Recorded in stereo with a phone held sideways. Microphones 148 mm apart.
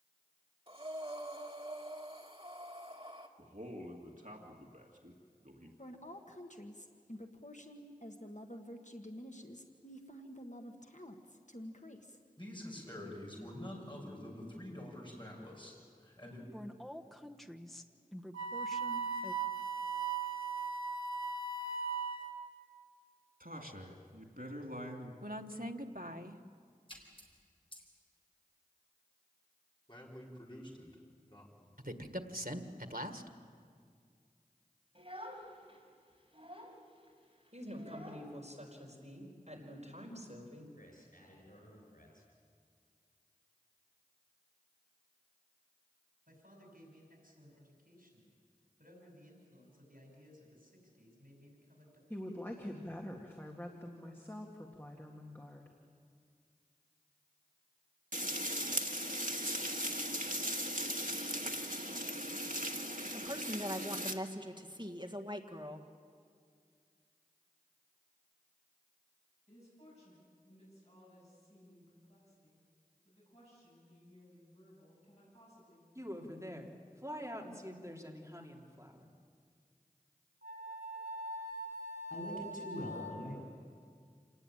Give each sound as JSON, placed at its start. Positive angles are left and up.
{"t": 0.7, "sound": "breathing", "side_deg": -40, "distance_m": 1.6}
{"t": 3.4, "sound": "a man speaking", "side_deg": -65, "distance_m": 2.0}
{"t": 5.8, "sound": "a woman speaking", "side_deg": 55, "distance_m": 1.5}
{"t": 12.4, "sound": "a man speaking", "side_deg": 35, "distance_m": 6.5}
{"t": 16.5, "sound": "a woman speaking", "side_deg": 0, "distance_m": 1.3}
{"t": 18.3, "sound": "a flute", "side_deg": 65, "distance_m": 1.7}
{"t": 23.4, "sound": "a man speaking", "side_deg": -85, "distance_m": 3.0}
{"t": 25.2, "sound": "a woman speaking", "side_deg": -75, "distance_m": 1.3}
{"t": 26.9, "sound": "a splash", "side_deg": 35, "distance_m": 4.0}
{"t": 29.9, "sound": "a man speaking", "side_deg": 35, "distance_m": 4.5}
{"t": 31.8, "sound": "a man speaking", "side_deg": -80, "distance_m": 1.7}
{"t": 35.0, "sound": "a child speaking", "side_deg": -35, "distance_m": 5.5}
{"t": 37.5, "sound": "a woman speaking", "side_deg": -50, "distance_m": 5.0}
{"t": 40.7, "sound": "a man speaking", "side_deg": 80, "distance_m": 6.5}
{"t": 46.3, "sound": "a man speaking", "side_deg": -80, "distance_m": 6.0}
{"t": 52.1, "sound": "a woman speaking", "side_deg": 15, "distance_m": 1.9}
{"t": 58.1, "sound": "frying", "side_deg": -65, "distance_m": 1.6}
{"t": 63.1, "sound": "a woman speaking", "side_deg": -30, "distance_m": 1.9}
{"t": 69.5, "sound": "a woman speaking", "side_deg": 45, "distance_m": 9.5}
{"t": 76.0, "sound": "a woman speaking", "side_deg": -20, "distance_m": 3.0}
{"t": 80.4, "sound": "a flute", "side_deg": -70, "distance_m": 5.5}
{"t": 82.1, "sound": "a man speaking", "side_deg": 80, "distance_m": 5.5}